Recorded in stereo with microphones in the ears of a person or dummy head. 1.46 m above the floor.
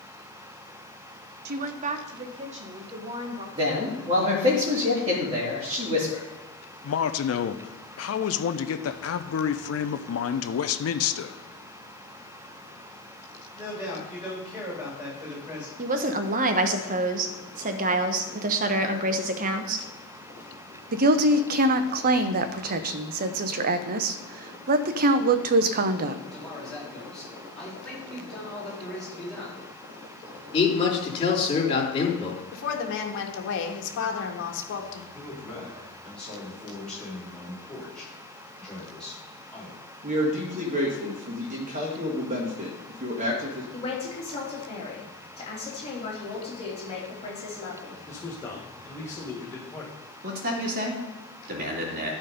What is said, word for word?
She went back to the kitchen to warn Martin. Then, while her face was yet hidden there, she whispered, Martineau, how is one to get the Avebury frame of mind to Westminster? No doubt you don't care about that for the present. He wasn't alive, I suppose, said Giles, with a shudder at Grace's accounts. The guilty cannot claim that protection, said Sister Agnes. Let the Count look to his conduct. As far as that goes, I think we've done all that there is to be done. Ain't much to tell, sir, about them folk. Before the man went away, his father-in-law spoke to him. He looked back and saw the four standing on the porch. Travis, I. We are deeply grateful for the incalculable benefit of your active... He went to consult a fairy to ascertain what he ought to do to make the princess lovely. This was done, and we saluted at party. What's that you say? Demanded Ned.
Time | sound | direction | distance
1.4 | a woman speaking | 50° right (ahead or behind) | 0.5 m
3.5 | a man speaking | 30° right (ahead or behind) | 2 m
6.8 | a man speaking | 75° left (ahead or behind) | 0.7 m
13.6 | a man speaking | 10° right (ahead or behind) | 5.5 m
15.8 | a woman speaking | 45° right (ahead or behind) | 1.0 m
20.9 | a woman speaking | 45° right (ahead or behind) | 0.6 m
26.3 | a man speaking | 5° left (ahead or behind) | 4 m
30.5 | a man speaking | 25° left (ahead or behind) | 3.5 m
32.5 | a woman speaking | 70° left (ahead or behind) | 1.7 m
35.1 | a man speaking | 5° left (ahead or behind) | 4 m
40.0 | a man speaking | 40° right (ahead or behind) | 2 m
43.7 | a man speaking | 30° left (ahead or behind) | 3 m
48.1 | a man speaking | 15° left (ahead or behind) | 1.2 m
50.2 | a man speaking | 55° right (ahead or behind) | 2.5 m